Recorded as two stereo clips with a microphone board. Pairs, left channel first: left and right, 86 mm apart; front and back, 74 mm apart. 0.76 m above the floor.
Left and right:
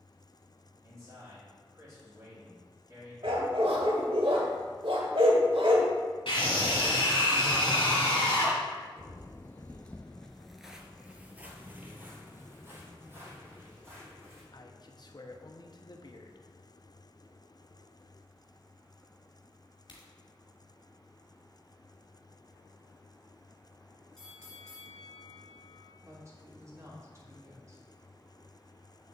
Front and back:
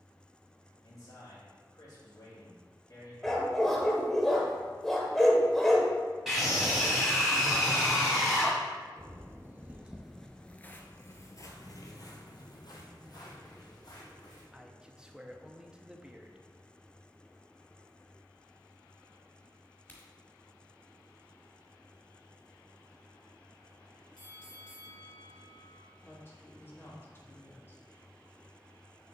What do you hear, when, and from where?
0.8 s a man speaking: 30° right, 2 m
3.2 s a dog barking: 85° right, 1.0 m
6.2 s a scream: 80° left, 1.4 m
9.0 s footsteps: 145° left, 1.0 m; by 14.4 s 25° right, 2.5 m
14.5 s a man speaking: 105° left, 0.6 m
19.9 s a crack: 65° left, 2 m
24.2 s a bell: 10° left, 2 m
26.0 s a woman speaking: 50° right, 1.4 m